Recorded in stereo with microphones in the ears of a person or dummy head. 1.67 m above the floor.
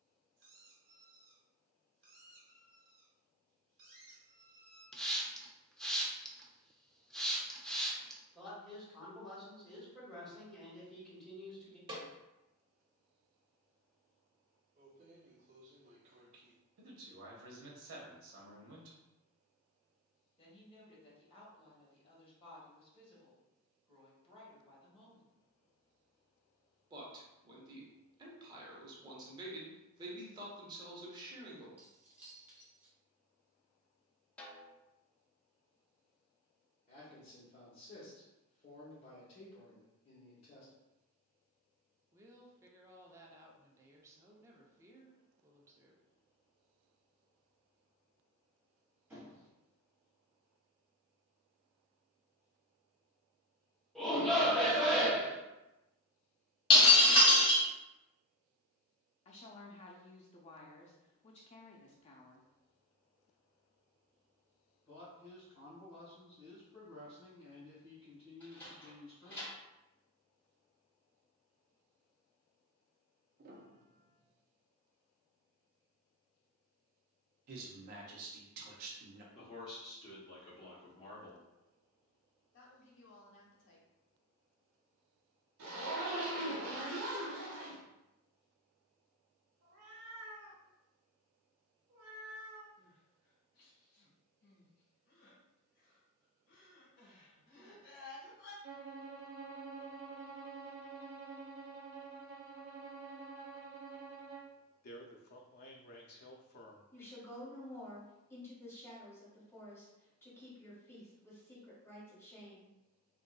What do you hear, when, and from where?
0.4 s a squeak: 25° right (ahead or behind), 1.5 m
4.9 s a hiss: 5° left (ahead or behind), 0.6 m
8.3 s a man speaking: 5° left (ahead or behind), 1.8 m
11.9 s a snare drum: 25° right (ahead or behind), 0.6 m
14.8 s keys jangling: 40° right (ahead or behind), 1.0 m
16.8 s a man speaking: 60° right (ahead or behind), 0.9 m
20.4 s a woman speaking: 35° left (ahead or behind), 1.4 m
26.9 s a man speaking: 20° right (ahead or behind), 1.1 m
31.8 s keys jangling: 5° right (ahead or behind), 0.9 m
34.4 s a snare drum: 10° left (ahead or behind), 0.5 m
36.9 s a man speaking: 40° left (ahead or behind), 1.3 m
42.1 s a woman speaking: 15° right (ahead or behind), 0.7 m
49.1 s a squeak: 5° right (ahead or behind), 0.8 m
54.0 s a shout: 5° left (ahead or behind), 0.9 m
56.7 s breaking glass: 30° left (ahead or behind), 1.1 m
59.2 s a woman speaking: 35° left (ahead or behind), 0.6 m
64.9 s a man speaking: 40° left (ahead or behind), 1.8 m
68.4 s a sliding door: 15° left (ahead or behind), 1.9 m
73.4 s a piano: 45° right (ahead or behind), 0.6 m
77.5 s a man speaking: 50° right (ahead or behind), 0.6 m
79.3 s a man speaking: 30° left (ahead or behind), 1.3 m
82.5 s a woman speaking: 75° left (ahead or behind), 0.9 m
85.6 s a zipper: 55° right (ahead or behind), 1.3 m
89.6 s a cat meowing: 45° right (ahead or behind), 1.3 m
92.8 s crying: 65° left (ahead or behind), 1.4 m
98.6 s a violin: 55° right (ahead or behind), 0.6 m
104.8 s a man speaking: 50° left (ahead or behind), 0.6 m
106.9 s a woman speaking: 15° left (ahead or behind), 1.9 m